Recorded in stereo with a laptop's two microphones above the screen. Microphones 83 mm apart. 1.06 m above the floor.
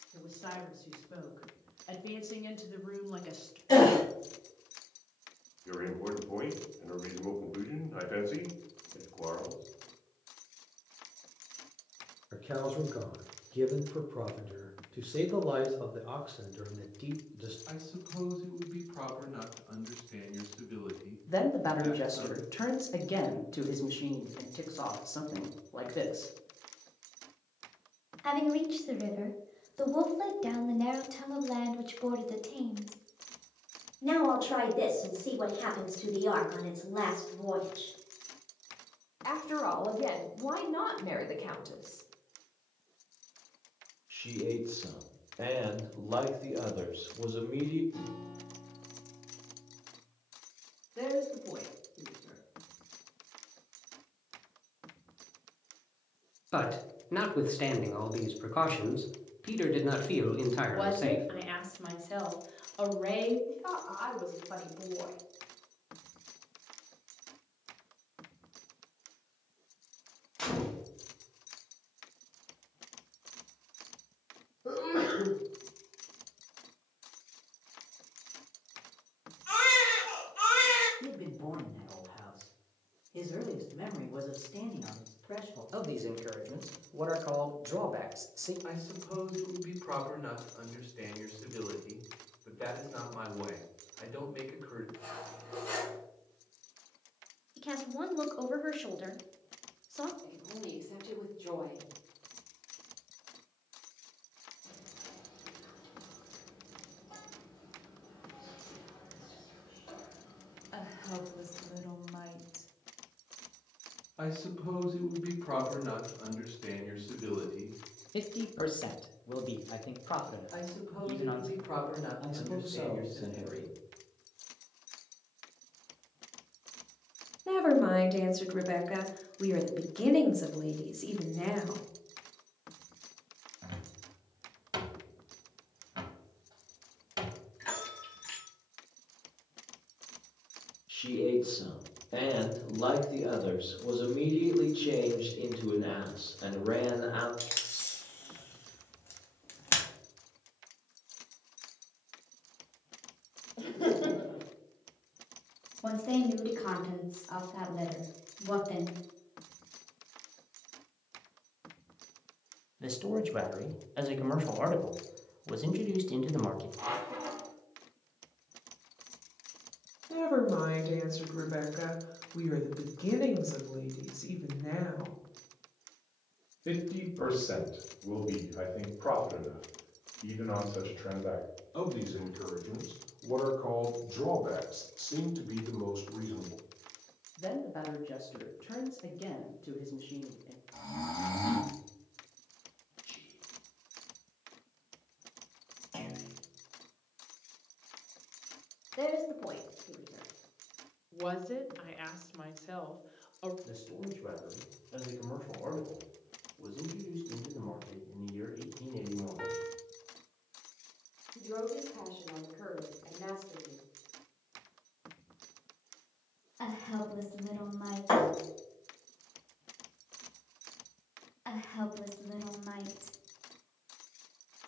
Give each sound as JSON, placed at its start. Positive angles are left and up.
{"t": 0.1, "sound": "a woman speaking", "side_deg": 60, "distance_m": 1.5}
{"t": 3.7, "sound": "a gasp", "side_deg": 50, "distance_m": 1.2}
{"t": 5.7, "sound": "a man speaking", "side_deg": 30, "distance_m": 1.3}
{"t": 12.3, "sound": "a man speaking", "side_deg": -20, "distance_m": 0.5}
{"t": 17.7, "sound": "a man speaking", "side_deg": 0, "distance_m": 1.2}
{"t": 21.3, "sound": "a woman speaking", "side_deg": 40, "distance_m": 0.6}
{"t": 28.2, "sound": "a woman speaking", "side_deg": -5, "distance_m": 1.1}
{"t": 34.0, "sound": "a woman speaking", "side_deg": 45, "distance_m": 1.5}
{"t": 39.2, "sound": "a woman speaking", "side_deg": 45, "distance_m": 0.9}
{"t": 44.1, "sound": "a man speaking", "side_deg": -30, "distance_m": 0.6}
{"t": 47.9, "sound": "a guitar", "side_deg": 50, "distance_m": 1.2}
{"t": 51.0, "sound": "a woman speaking", "side_deg": 25, "distance_m": 1.0}
{"t": 56.5, "sound": "a man speaking", "side_deg": 15, "distance_m": 0.6}
{"t": 60.7, "sound": "a woman speaking", "side_deg": 5, "distance_m": 0.8}
{"t": 63.5, "sound": "a woman speaking", "side_deg": 5, "distance_m": 1.3}
{"t": 70.4, "sound": "a gunshot", "side_deg": 5, "distance_m": 0.7}
{"t": 74.7, "sound": "a sneeze", "side_deg": 70, "distance_m": 0.8}
{"t": 79.5, "sound": "a baby crying", "side_deg": 25, "distance_m": 1.3}
{"t": 81.0, "sound": "a man speaking", "side_deg": 75, "distance_m": 2.0}
{"t": 85.7, "sound": "a man speaking", "side_deg": -40, "distance_m": 0.6}
{"t": 88.6, "sound": "a man speaking", "side_deg": 25, "distance_m": 1.6}
{"t": 95.0, "sound": "cutlery clinking", "side_deg": 25, "distance_m": 1.2}
{"t": 97.6, "sound": "a woman speaking", "side_deg": 0, "distance_m": 0.5}
{"t": 100.2, "sound": "a woman speaking", "side_deg": 70, "distance_m": 2.5}
{"t": 104.6, "sound": "whispering", "side_deg": 55, "distance_m": 1.4}
{"t": 110.7, "sound": "a woman speaking", "side_deg": 35, "distance_m": 0.9}
{"t": 114.2, "sound": "a man speaking", "side_deg": 20, "distance_m": 0.7}
{"t": 118.1, "sound": "a man speaking", "side_deg": 75, "distance_m": 0.6}
{"t": 120.5, "sound": "a man speaking", "side_deg": 65, "distance_m": 2.5}
{"t": 122.2, "sound": "a man speaking", "side_deg": -5, "distance_m": 1.3}
{"t": 127.5, "sound": "a woman speaking", "side_deg": 5, "distance_m": 0.6}
{"t": 133.6, "sound": "a cupboard door", "side_deg": -55, "distance_m": 0.5}
{"t": 137.6, "sound": "a bell", "side_deg": 15, "distance_m": 1.2}
{"t": 140.9, "sound": "a man speaking", "side_deg": 65, "distance_m": 1.3}
{"t": 147.4, "sound": "tape being pulled", "side_deg": 30, "distance_m": 0.5}
{"t": 153.6, "sound": "laughter", "side_deg": 75, "distance_m": 0.7}
{"t": 155.8, "sound": "a woman speaking", "side_deg": 20, "distance_m": 1.0}
{"t": 162.8, "sound": "a man speaking", "side_deg": -10, "distance_m": 0.8}
{"t": 166.8, "sound": "a squeak", "side_deg": -30, "distance_m": 0.8}
{"t": 170.1, "sound": "a woman speaking", "side_deg": 40, "distance_m": 0.8}
{"t": 176.7, "sound": "a man speaking", "side_deg": 60, "distance_m": 1.5}
{"t": 181.7, "sound": "a man speaking", "side_deg": 80, "distance_m": 2.5}
{"t": 187.4, "sound": "a woman speaking", "side_deg": 35, "distance_m": 0.6}
{"t": 190.7, "sound": "snoring", "side_deg": 60, "distance_m": 2.0}
{"t": 193.0, "sound": "whispering", "side_deg": 25, "distance_m": 0.8}
{"t": 195.9, "sound": "a clunk", "side_deg": 20, "distance_m": 0.7}
{"t": 199.0, "sound": "a woman speaking", "side_deg": 40, "distance_m": 0.7}
{"t": 201.1, "sound": "a woman speaking", "side_deg": 5, "distance_m": 0.6}
{"t": 203.6, "sound": "a man speaking", "side_deg": 75, "distance_m": 2.0}
{"t": 209.4, "sound": "a piano", "side_deg": 5, "distance_m": 0.7}
{"t": 211.3, "sound": "a woman speaking", "side_deg": 30, "distance_m": 1.4}
{"t": 216.6, "sound": "a woman speaking", "side_deg": 50, "distance_m": 1.5}
{"t": 218.1, "sound": "a thud", "side_deg": 60, "distance_m": 2.0}
{"t": 221.4, "sound": "a woman speaking", "side_deg": 30, "distance_m": 0.8}